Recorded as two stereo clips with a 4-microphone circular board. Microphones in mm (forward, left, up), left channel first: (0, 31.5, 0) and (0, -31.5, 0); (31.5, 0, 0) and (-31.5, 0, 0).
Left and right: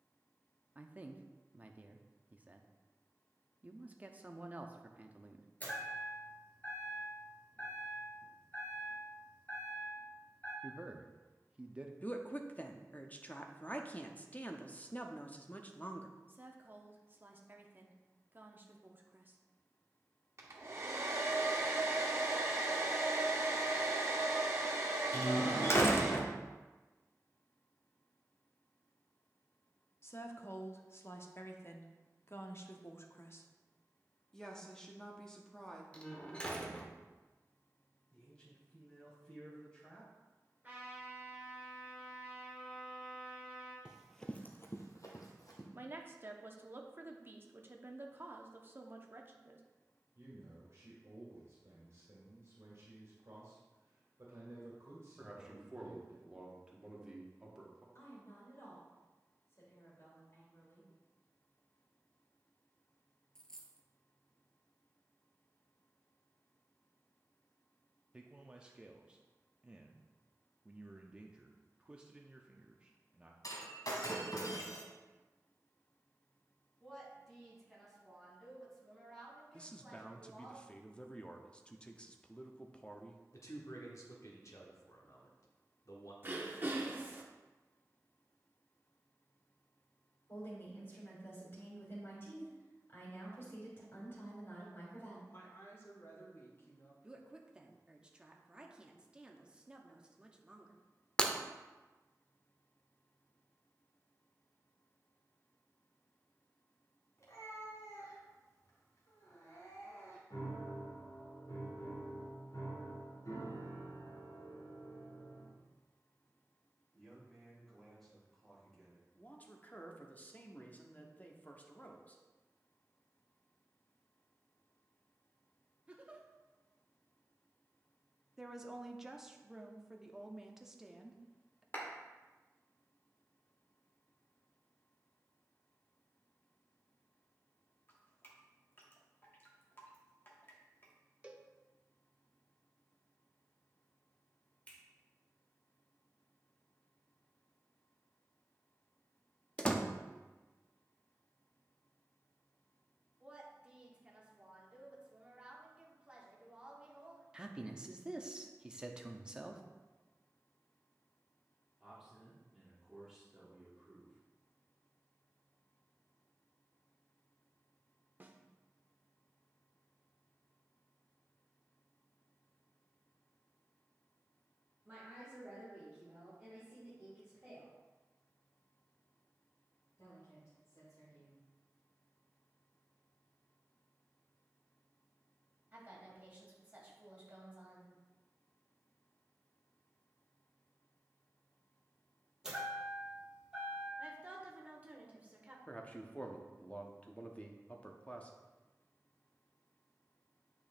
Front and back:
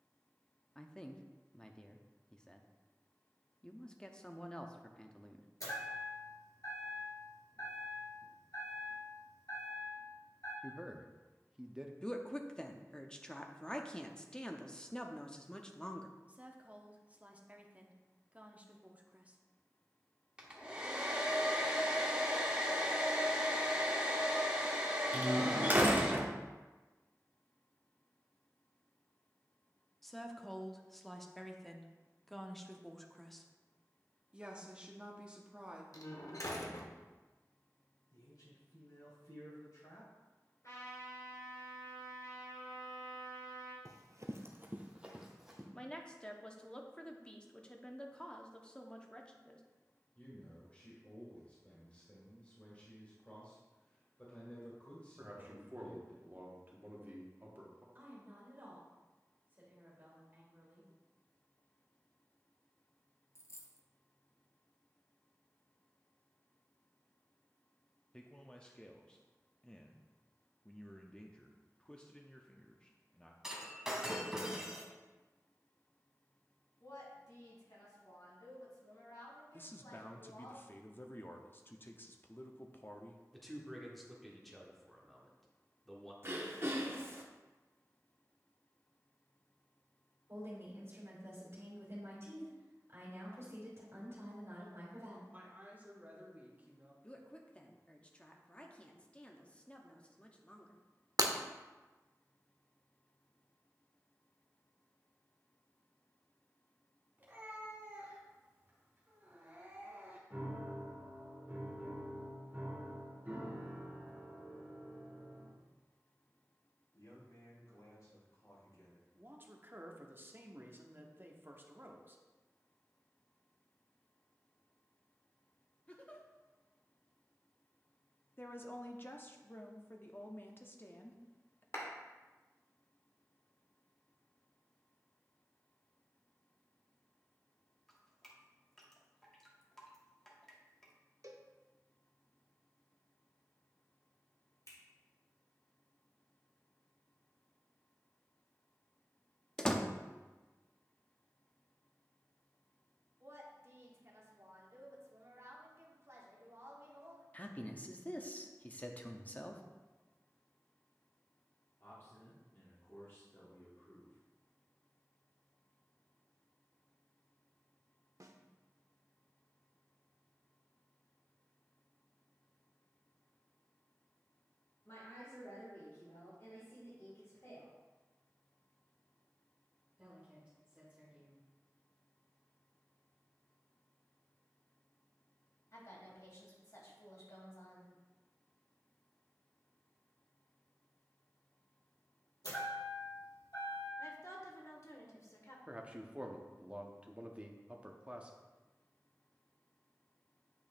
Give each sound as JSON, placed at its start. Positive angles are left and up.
{"t": 0.8, "sound": "a man speaking", "azimuth_deg": -65, "distance_m": 0.6}
{"t": 5.6, "sound": "a chime", "azimuth_deg": 25, "distance_m": 2.5}
{"t": 10.6, "sound": "a man speaking", "azimuth_deg": -125, "distance_m": 0.5}
{"t": 12.0, "sound": "a woman speaking", "azimuth_deg": 65, "distance_m": 0.6}
{"t": 16.3, "sound": "a woman speaking", "azimuth_deg": -125, "distance_m": 0.8}
{"t": 20.4, "sound": "a hair dryer", "azimuth_deg": -110, "distance_m": 1.3}
{"t": 25.1, "sound": "a door slam", "azimuth_deg": 125, "distance_m": 0.9}
{"t": 30.0, "sound": "a woman speaking", "azimuth_deg": 90, "distance_m": 0.7}
{"t": 34.3, "sound": "a woman speaking", "azimuth_deg": 150, "distance_m": 0.8}
{"t": 35.9, "sound": "a door slam", "azimuth_deg": 20, "distance_m": 1.0}
{"t": 38.1, "sound": "a man speaking", "azimuth_deg": 15, "distance_m": 3.5}
{"t": 40.6, "sound": "a trumpet", "azimuth_deg": -25, "distance_m": 3.5}
{"t": 43.9, "sound": "running footsteps", "azimuth_deg": -165, "distance_m": 1.1}
{"t": 45.8, "sound": "a woman speaking", "azimuth_deg": -65, "distance_m": 0.8}
{"t": 50.1, "sound": "a man speaking", "azimuth_deg": -65, "distance_m": 1.9}
{"t": 55.2, "sound": "a man speaking", "azimuth_deg": -160, "distance_m": 1.3}
{"t": 58.0, "sound": "a woman speaking", "azimuth_deg": 130, "distance_m": 2.5}
{"t": 63.4, "sound": "a dropped coin", "azimuth_deg": 10, "distance_m": 0.9}
{"t": 68.1, "sound": "a man speaking", "azimuth_deg": -45, "distance_m": 0.6}
{"t": 73.4, "sound": "breaking glass", "azimuth_deg": 100, "distance_m": 1.3}
{"t": 76.8, "sound": "a woman speaking", "azimuth_deg": 5, "distance_m": 3.5}
{"t": 79.5, "sound": "a man speaking", "azimuth_deg": 30, "distance_m": 0.7}
{"t": 83.3, "sound": "a man speaking", "azimuth_deg": 90, "distance_m": 1.4}
{"t": 86.2, "sound": "throat clearing", "azimuth_deg": -140, "distance_m": 0.8}
{"t": 90.3, "sound": "a woman speaking", "azimuth_deg": 130, "distance_m": 2.5}
{"t": 95.3, "sound": "a woman speaking", "azimuth_deg": 125, "distance_m": 1.8}
{"t": 97.0, "sound": "a woman speaking", "azimuth_deg": -40, "distance_m": 0.8}
{"t": 101.2, "sound": "breaking glass", "azimuth_deg": 165, "distance_m": 0.6}
{"t": 107.2, "sound": "a cat meowing", "azimuth_deg": 120, "distance_m": 2.5}
{"t": 110.3, "sound": "a piano", "azimuth_deg": 115, "distance_m": 3.0}
{"t": 116.9, "sound": "a man speaking", "azimuth_deg": 0, "distance_m": 3.0}
{"t": 119.2, "sound": "a man speaking", "azimuth_deg": 145, "distance_m": 0.8}
{"t": 125.9, "sound": "a giggle", "azimuth_deg": -40, "distance_m": 0.8}
{"t": 128.4, "sound": "a woman speaking", "azimuth_deg": -15, "distance_m": 0.7}
{"t": 131.7, "sound": "a clap", "azimuth_deg": 40, "distance_m": 1.5}
{"t": 137.9, "sound": "dripping", "azimuth_deg": 80, "distance_m": 1.4}
{"t": 141.2, "sound": "a cowbell", "azimuth_deg": -160, "distance_m": 0.7}
{"t": 144.7, "sound": "a finger snap", "azimuth_deg": 20, "distance_m": 1.8}
{"t": 149.6, "sound": "a door slam", "azimuth_deg": 55, "distance_m": 0.6}
{"t": 153.2, "sound": "a woman speaking", "azimuth_deg": -155, "distance_m": 1.4}
{"t": 157.3, "sound": "a man speaking", "azimuth_deg": -30, "distance_m": 0.7}
{"t": 161.8, "sound": "a man speaking", "azimuth_deg": -10, "distance_m": 1.6}
{"t": 168.2, "sound": "a snare drum", "azimuth_deg": -150, "distance_m": 0.6}
{"t": 174.8, "sound": "a woman speaking", "azimuth_deg": -20, "distance_m": 3.0}
{"t": 180.0, "sound": "a woman speaking", "azimuth_deg": 115, "distance_m": 2.5}
{"t": 185.7, "sound": "a woman speaking", "azimuth_deg": -25, "distance_m": 2.5}
{"t": 192.4, "sound": "a chime", "azimuth_deg": -10, "distance_m": 3.0}
{"t": 194.0, "sound": "a woman speaking", "azimuth_deg": -25, "distance_m": 1.4}
{"t": 195.7, "sound": "a man speaking", "azimuth_deg": 135, "distance_m": 0.7}